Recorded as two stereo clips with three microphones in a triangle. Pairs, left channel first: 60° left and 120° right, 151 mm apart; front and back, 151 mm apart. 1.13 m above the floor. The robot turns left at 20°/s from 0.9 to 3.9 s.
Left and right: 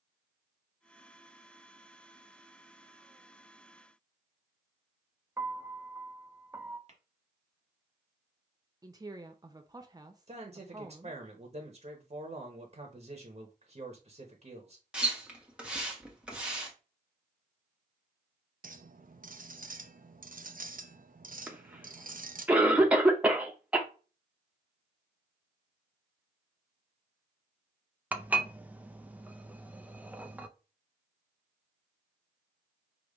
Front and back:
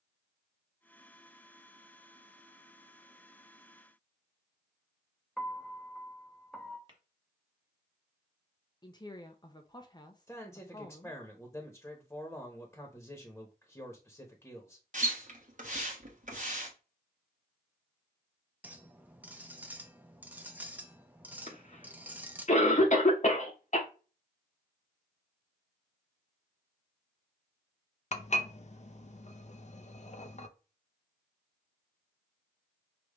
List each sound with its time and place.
5.4 s a piano: 80° right, 0.6 m
6.9 s tapping: 140° right, 1.3 m
8.8 s a woman speaking: 55° right, 0.6 m
10.3 s a man speaking: 75° right, 1.0 m
14.9 s a splash: 160° left, 1.3 m
18.6 s a clink: 100° right, 0.6 m
21.5 s a cough: 40° right, 0.9 m
28.1 s dishes clattering: 40° right, 0.5 m